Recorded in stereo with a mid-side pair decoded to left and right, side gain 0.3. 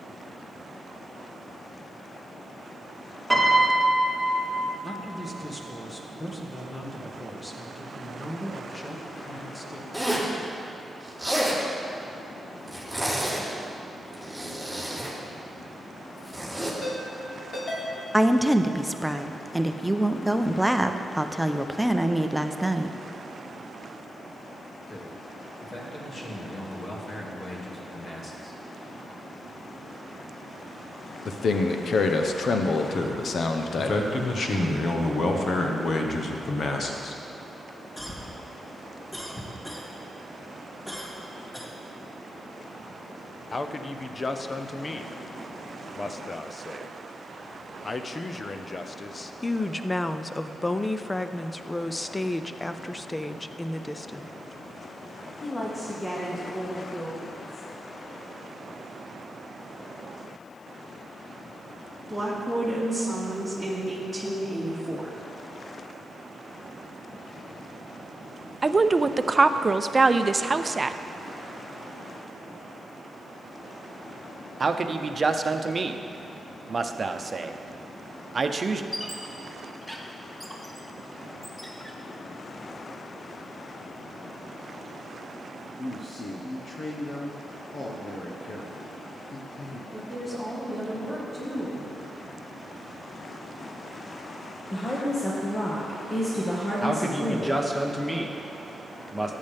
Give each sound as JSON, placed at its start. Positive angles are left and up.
{"t": 3.3, "sound": "a piano", "azimuth_deg": 5, "distance_m": 3.0}
{"t": 4.8, "sound": "a man speaking", "azimuth_deg": 20, "distance_m": 1.9}
{"t": 9.9, "sound": "a zipper", "azimuth_deg": 10, "distance_m": 3.5}
{"t": 16.8, "sound": "a ringtone", "azimuth_deg": 70, "distance_m": 3.5}
{"t": 18.1, "sound": "a woman speaking", "azimuth_deg": -5, "distance_m": 0.7}
{"t": 24.9, "sound": "a man speaking", "azimuth_deg": 50, "distance_m": 2.5}
{"t": 31.2, "sound": "a man speaking", "azimuth_deg": 70, "distance_m": 0.8}
{"t": 32.9, "sound": "a man speaking", "azimuth_deg": 65, "distance_m": 1.5}
{"t": 38.0, "sound": "a cough", "azimuth_deg": 20, "distance_m": 2.0}
{"t": 43.5, "sound": "a man speaking", "azimuth_deg": 40, "distance_m": 0.8}
{"t": 49.4, "sound": "a woman speaking", "azimuth_deg": 25, "distance_m": 0.6}
{"t": 55.4, "sound": "a woman speaking", "azimuth_deg": 25, "distance_m": 2.0}
{"t": 62.1, "sound": "a woman speaking", "azimuth_deg": 0, "distance_m": 2.5}
{"t": 68.6, "sound": "a woman speaking", "azimuth_deg": -35, "distance_m": 0.6}
{"t": 74.6, "sound": "a man speaking", "azimuth_deg": -45, "distance_m": 0.8}
{"t": 78.9, "sound": "a squeak", "azimuth_deg": 15, "distance_m": 1.7}
{"t": 85.8, "sound": "a man speaking", "azimuth_deg": 60, "distance_m": 1.2}
{"t": 89.9, "sound": "a woman speaking", "azimuth_deg": 25, "distance_m": 3.5}
{"t": 94.7, "sound": "a woman speaking", "azimuth_deg": 35, "distance_m": 1.8}
{"t": 96.8, "sound": "a man speaking", "azimuth_deg": 10, "distance_m": 1.1}